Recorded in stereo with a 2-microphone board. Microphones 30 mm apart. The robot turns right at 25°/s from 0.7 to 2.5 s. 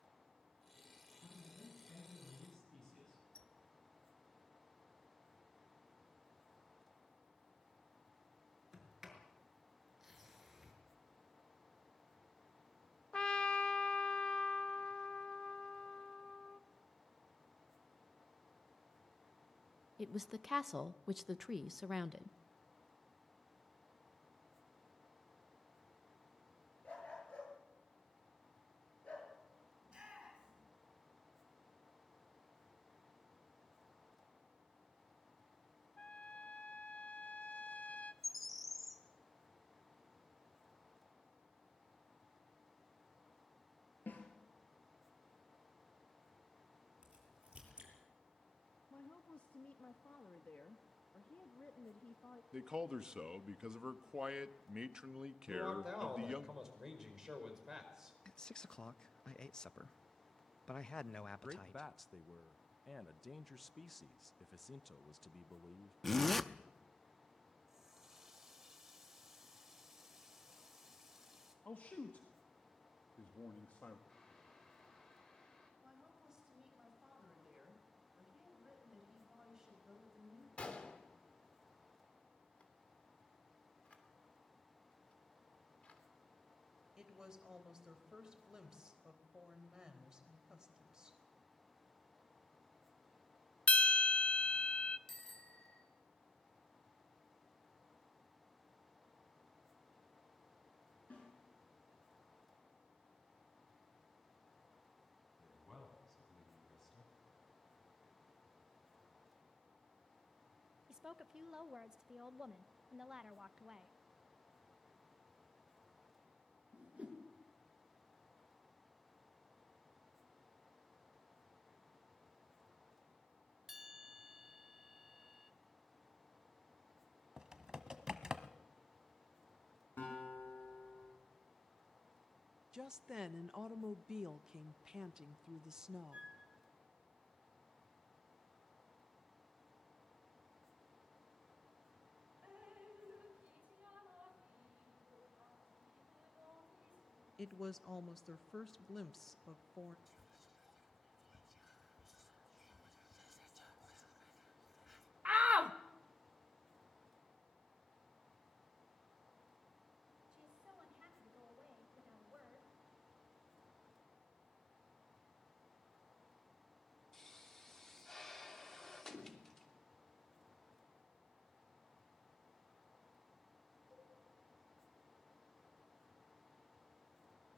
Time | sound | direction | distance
1.2 | a man speaking | 125° left | 7.5 m
3.4 | a squeak | 35° left (ahead or behind) | 0.8 m
8.7 | a sliding door | 5° right (ahead or behind) | 6 m
13.1 | a trumpet | 30° left (ahead or behind) | 1.2 m
20.0 | a woman speaking | 10° right (ahead or behind) | 0.6 m
26.8 | a dog barking | 50° left (ahead or behind) | 8 m
29.8 | a shout | 35° right (ahead or behind) | 9.5 m
36.0 | a trumpet | 45° left (ahead or behind) | 0.8 m
38.2 | a bird | centre (ahead or behind) | 1.3 m
44.1 | a snare drum | 80° left | 4.5 m
47.0 | a crack | 40° right (ahead or behind) | 7 m
48.9 | a woman speaking | 55° left (ahead or behind) | 1.0 m
52.5 | a man speaking | 25° right (ahead or behind) | 1.0 m
55.5 | a man speaking | 15° right (ahead or behind) | 4.5 m
58.2 | a man speaking | 25° left (ahead or behind) | 0.5 m
61.4 | a man speaking | 5° left (ahead or behind) | 0.6 m
66.0 | a zipper | 5° left (ahead or behind) | 0.8 m
67.7 | a running tap | 15° right (ahead or behind) | 2.5 m
71.7 | a man speaking | 60° left (ahead or behind) | 1.5 m
74.1 | boiling | 20° left (ahead or behind) | 4.5 m
75.8 | a woman speaking | 15° right (ahead or behind) | 5.5 m
80.6 | a gunshot | 40° left (ahead or behind) | 3 m
87.0 | a woman speaking | 20° right (ahead or behind) | 3.5 m
93.7 | a bell | 45° left (ahead or behind) | 0.7 m
95.1 | a bicycle bell | 10° left (ahead or behind) | 5 m
101.1 | a snare drum | 50° left (ahead or behind) | 8 m
105.4 | a man speaking | 10° left (ahead or behind) | 8 m
110.9 | a woman speaking | 20° right (ahead or behind) | 0.8 m
116.7 | a whoosh | 45° right (ahead or behind) | 5 m
123.7 | a bell | 10° right (ahead or behind) | 0.9 m
127.4 | typing on a keyboard | 25° right (ahead or behind) | 1.3 m
130.0 | a guitar | 80° left | 8.5 m
132.7 | a woman speaking | 20° right (ahead or behind) | 0.7 m
136.1 | a flute | 45° right (ahead or behind) | 4 m
142.4 | dripping | 50° right (ahead or behind) | 4 m
147.4 | a woman speaking | 5° left (ahead or behind) | 0.8 m
150.1 | whispering | 5° right (ahead or behind) | 0.9 m
155.2 | a shout | 50° right (ahead or behind) | 1.2 m
160.3 | a woman speaking | 30° right (ahead or behind) | 4.5 m
167.1 | a pop | 15° left (ahead or behind) | 2.5 m
173.9 | a cowbell | 5° left (ahead or behind) | 8 m